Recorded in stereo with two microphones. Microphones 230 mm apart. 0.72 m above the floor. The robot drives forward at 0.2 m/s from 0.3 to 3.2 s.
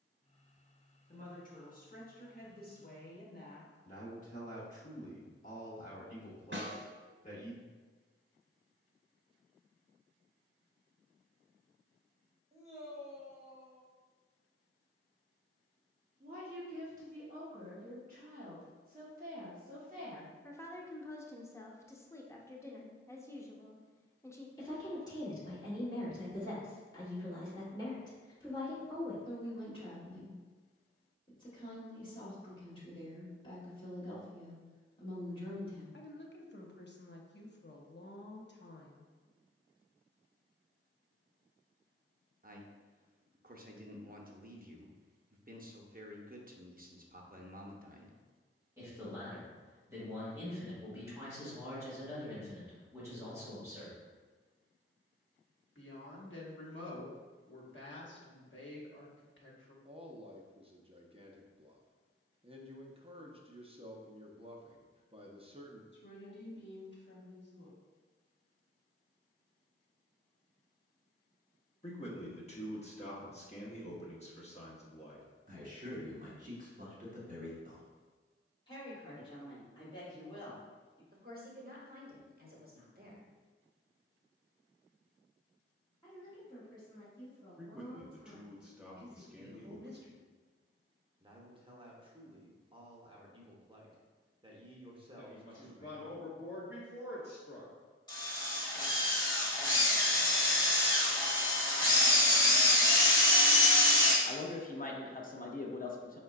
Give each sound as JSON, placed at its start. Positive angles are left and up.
{"t": 1.1, "sound": "a woman speaking", "side_deg": 30, "distance_m": 1.1}
{"t": 3.9, "sound": "a man speaking", "side_deg": 35, "distance_m": 0.9}
{"t": 6.5, "sound": "a snare drum", "side_deg": -50, "distance_m": 0.9}
{"t": 12.5, "sound": "a man speaking", "side_deg": -25, "distance_m": 1.1}
{"t": 16.2, "sound": "a woman speaking", "side_deg": -35, "distance_m": 1.0}
{"t": 20.4, "sound": "a woman speaking", "side_deg": 10, "distance_m": 0.5}
{"t": 24.6, "sound": "a woman speaking", "side_deg": 15, "distance_m": 1.5}
{"t": 29.2, "sound": "a woman speaking", "side_deg": 20, "distance_m": 1.7}
{"t": 35.9, "sound": "a woman speaking", "side_deg": 45, "distance_m": 0.6}
{"t": 42.4, "sound": "a man speaking", "side_deg": -35, "distance_m": 0.6}
{"t": 48.8, "sound": "a man speaking", "side_deg": -10, "distance_m": 1.5}
{"t": 55.8, "sound": "a woman speaking", "side_deg": 50, "distance_m": 1.0}
{"t": 59.9, "sound": "a man speaking", "side_deg": -25, "distance_m": 0.5}
{"t": 65.9, "sound": "a woman speaking", "side_deg": 50, "distance_m": 1.4}
{"t": 71.8, "sound": "a man speaking", "side_deg": 25, "distance_m": 1.0}
{"t": 75.5, "sound": "a man speaking", "side_deg": -35, "distance_m": 1.2}
{"t": 78.7, "sound": "a woman speaking", "side_deg": 20, "distance_m": 1.8}
{"t": 81.1, "sound": "a woman speaking", "side_deg": -40, "distance_m": 0.8}
{"t": 86.0, "sound": "a woman speaking", "side_deg": 20, "distance_m": 1.6}
{"t": 87.6, "sound": "a man speaking", "side_deg": -5, "distance_m": 0.7}
{"t": 89.0, "sound": "a man speaking", "side_deg": -45, "distance_m": 0.8}
{"t": 91.2, "sound": "a man speaking", "side_deg": -20, "distance_m": 0.7}
{"t": 95.2, "sound": "a woman speaking", "side_deg": 50, "distance_m": 1.0}
{"t": 98.1, "sound": "a drill", "side_deg": 15, "distance_m": 1.2}
{"t": 104.2, "sound": "a man speaking", "side_deg": 35, "distance_m": 0.5}